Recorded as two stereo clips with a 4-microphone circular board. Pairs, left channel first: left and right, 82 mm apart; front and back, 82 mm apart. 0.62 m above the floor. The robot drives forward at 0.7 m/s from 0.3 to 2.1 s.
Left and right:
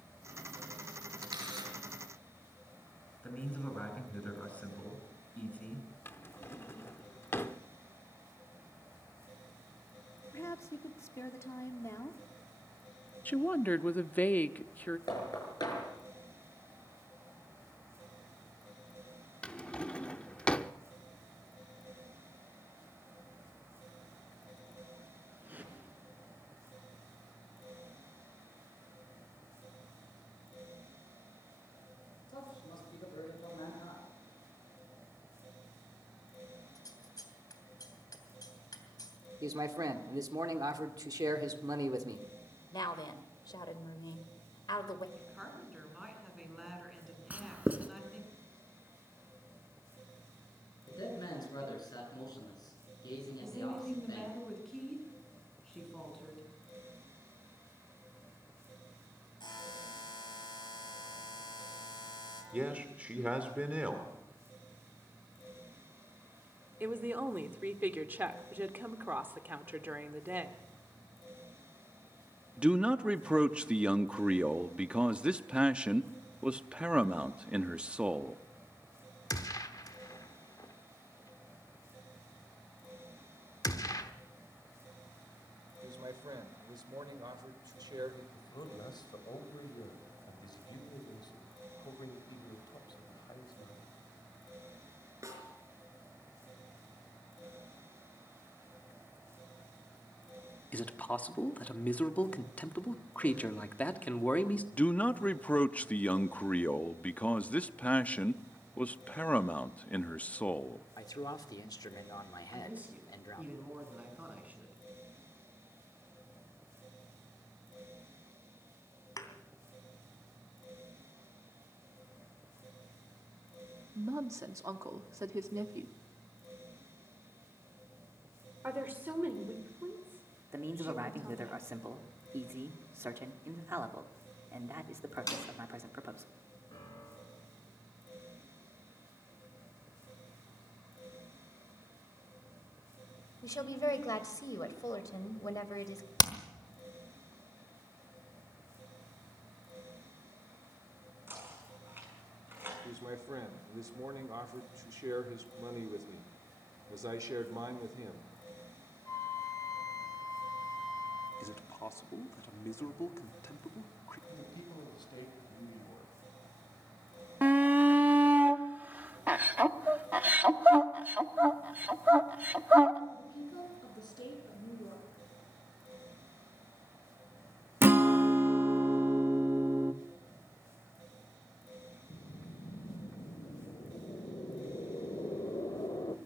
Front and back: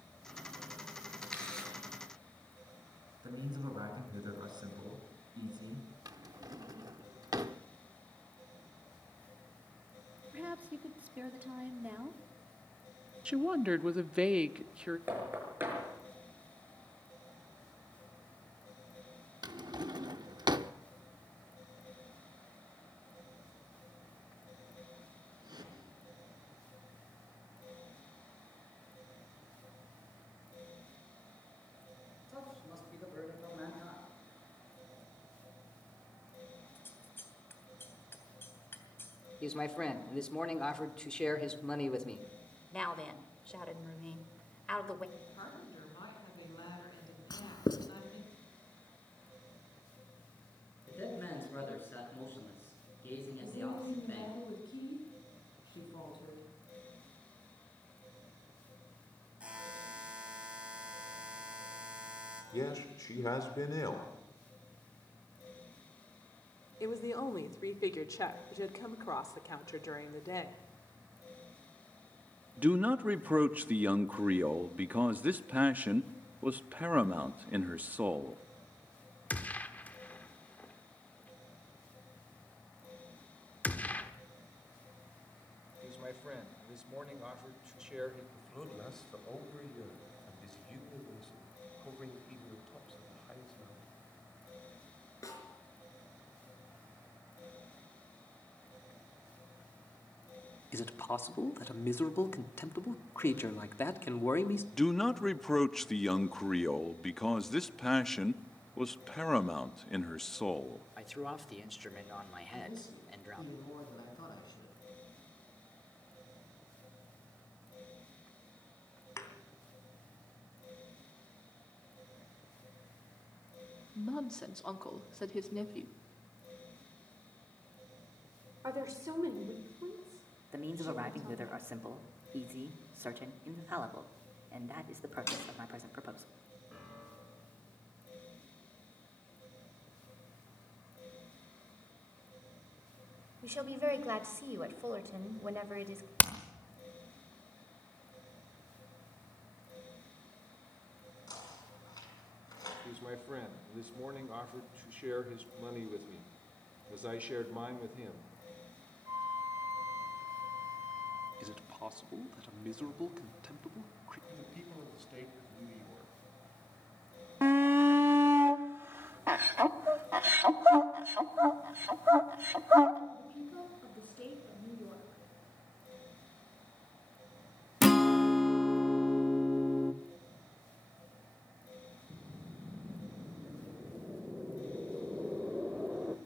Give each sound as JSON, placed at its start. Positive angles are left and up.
{"t": 1.2, "sound": "a camera shutter", "azimuth_deg": -75, "distance_m": 7.0}
{"t": 3.2, "sound": "a man speaking", "azimuth_deg": 160, "distance_m": 7.5}
{"t": 6.0, "sound": "a drawer", "azimuth_deg": 145, "distance_m": 0.7}
{"t": 10.3, "sound": "a woman speaking", "azimuth_deg": 120, "distance_m": 1.7}
{"t": 13.2, "sound": "a woman speaking", "azimuth_deg": 120, "distance_m": 0.6}
{"t": 15.1, "sound": "knocking", "azimuth_deg": 120, "distance_m": 6.0}
{"t": 19.4, "sound": "a drawer", "azimuth_deg": 165, "distance_m": 0.6}
{"t": 25.4, "sound": "a whoosh", "azimuth_deg": -155, "distance_m": 4.5}
{"t": 32.3, "sound": "a man speaking", "azimuth_deg": 85, "distance_m": 8.5}
{"t": 36.8, "sound": "scissors", "azimuth_deg": 60, "distance_m": 3.0}
{"t": 39.4, "sound": "a man speaking", "azimuth_deg": -75, "distance_m": 1.9}
{"t": 42.7, "sound": "a woman speaking", "azimuth_deg": 75, "distance_m": 2.5}
{"t": 45.2, "sound": "a woman speaking", "azimuth_deg": -5, "distance_m": 7.5}
{"t": 47.3, "sound": "writing", "azimuth_deg": -20, "distance_m": 1.5}
{"t": 50.9, "sound": "a man speaking", "azimuth_deg": 60, "distance_m": 9.5}
{"t": 53.4, "sound": "a woman speaking", "azimuth_deg": 5, "distance_m": 7.5}
{"t": 59.4, "sound": "a buzzer", "azimuth_deg": 105, "distance_m": 5.5}
{"t": 62.5, "sound": "a man speaking", "azimuth_deg": -20, "distance_m": 2.0}
{"t": 66.8, "sound": "a woman speaking", "azimuth_deg": -30, "distance_m": 1.7}
{"t": 72.6, "sound": "a man speaking", "azimuth_deg": -145, "distance_m": 0.7}
{"t": 79.3, "sound": "a gunshot", "azimuth_deg": 65, "distance_m": 1.5}
{"t": 85.8, "sound": "a man speaking", "azimuth_deg": -100, "distance_m": 2.0}
{"t": 88.3, "sound": "a man speaking", "azimuth_deg": 85, "distance_m": 3.0}
{"t": 95.2, "sound": "a snare drum", "azimuth_deg": -45, "distance_m": 5.0}
{"t": 100.7, "sound": "a man speaking", "azimuth_deg": 35, "distance_m": 1.4}
{"t": 104.7, "sound": "a man speaking", "azimuth_deg": 75, "distance_m": 0.6}
{"t": 111.0, "sound": "a man speaking", "azimuth_deg": 90, "distance_m": 1.5}
{"t": 112.5, "sound": "a man speaking", "azimuth_deg": -20, "distance_m": 6.0}
{"t": 119.2, "sound": "a thud", "azimuth_deg": 50, "distance_m": 2.5}
{"t": 124.0, "sound": "a woman speaking", "azimuth_deg": -75, "distance_m": 0.9}
{"t": 128.6, "sound": "a woman speaking", "azimuth_deg": -145, "distance_m": 2.0}
{"t": 130.5, "sound": "a man speaking", "azimuth_deg": -135, "distance_m": 1.9}
{"t": 135.3, "sound": "a snare drum", "azimuth_deg": 55, "distance_m": 6.0}
{"t": 136.7, "sound": "a piano", "azimuth_deg": 90, "distance_m": 9.0}
{"t": 143.4, "sound": "a woman speaking", "azimuth_deg": 125, "distance_m": 2.0}
{"t": 146.2, "sound": "hammering", "azimuth_deg": 65, "distance_m": 1.3}
{"t": 151.3, "sound": "knocking", "azimuth_deg": -30, "distance_m": 6.5}
{"t": 152.8, "sound": "a man speaking", "azimuth_deg": -115, "distance_m": 1.8}
{"t": 159.0, "sound": "a flute", "azimuth_deg": 125, "distance_m": 4.5}
{"t": 161.4, "sound": "a man speaking", "azimuth_deg": 110, "distance_m": 1.3}
{"t": 164.3, "sound": "a man speaking", "azimuth_deg": 85, "distance_m": 4.0}
{"t": 167.4, "sound": "a shout", "azimuth_deg": -145, "distance_m": 1.0}
{"t": 173.1, "sound": "a woman speaking", "azimuth_deg": 70, "distance_m": 6.5}
{"t": 177.8, "sound": "a guitar", "azimuth_deg": -90, "distance_m": 0.7}
{"t": 182.1, "sound": "a whoosh", "azimuth_deg": 100, "distance_m": 1.1}